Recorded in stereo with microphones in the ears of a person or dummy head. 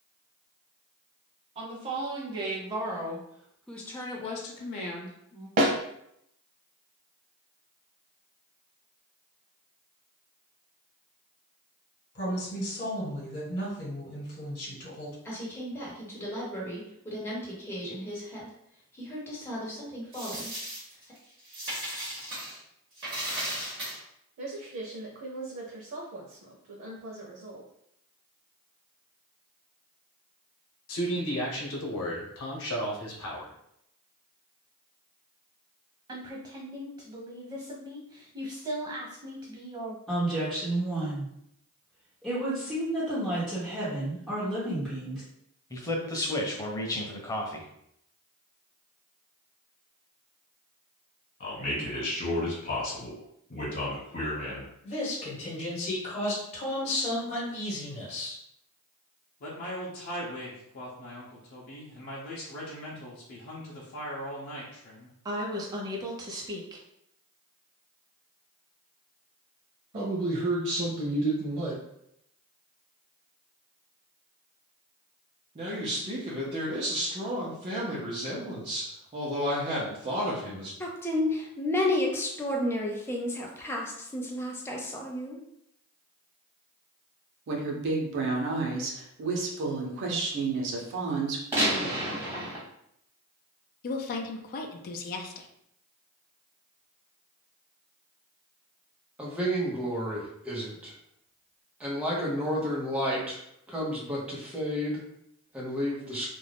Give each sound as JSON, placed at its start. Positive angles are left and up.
{"t": 1.6, "sound": "a woman speaking", "side_deg": -35, "distance_m": 1.5}
{"t": 5.6, "sound": "a snare drum", "side_deg": -50, "distance_m": 0.7}
{"t": 12.2, "sound": "a woman speaking", "side_deg": 45, "distance_m": 1.6}
{"t": 15.2, "sound": "a woman speaking", "side_deg": 15, "distance_m": 1.2}
{"t": 20.1, "sound": "a dropped coin", "side_deg": -25, "distance_m": 1.2}
{"t": 24.4, "sound": "a woman speaking", "side_deg": -65, "distance_m": 0.6}
{"t": 30.9, "sound": "a man speaking", "side_deg": 70, "distance_m": 0.9}
{"t": 36.1, "sound": "a woman speaking", "side_deg": -30, "distance_m": 0.6}
{"t": 40.1, "sound": "a woman speaking", "side_deg": 0, "distance_m": 1.2}
{"t": 45.7, "sound": "a man speaking", "side_deg": 15, "distance_m": 0.5}
{"t": 51.4, "sound": "a man speaking", "side_deg": 45, "distance_m": 1.7}
{"t": 54.8, "sound": "a man speaking", "side_deg": 35, "distance_m": 1.4}
{"t": 59.4, "sound": "a man speaking", "side_deg": 40, "distance_m": 0.6}
{"t": 65.2, "sound": "a woman speaking", "side_deg": -20, "distance_m": 0.7}
{"t": 69.9, "sound": "a man speaking", "side_deg": -35, "distance_m": 0.6}
{"t": 75.5, "sound": "a man speaking", "side_deg": -35, "distance_m": 0.7}
{"t": 80.8, "sound": "a woman speaking", "side_deg": 15, "distance_m": 0.6}
{"t": 87.5, "sound": "a woman speaking", "side_deg": -65, "distance_m": 0.8}
{"t": 91.5, "sound": "a gunshot", "side_deg": -20, "distance_m": 1.7}
{"t": 93.8, "sound": "a woman speaking", "side_deg": 50, "distance_m": 0.5}
{"t": 99.2, "sound": "a man speaking", "side_deg": -10, "distance_m": 0.8}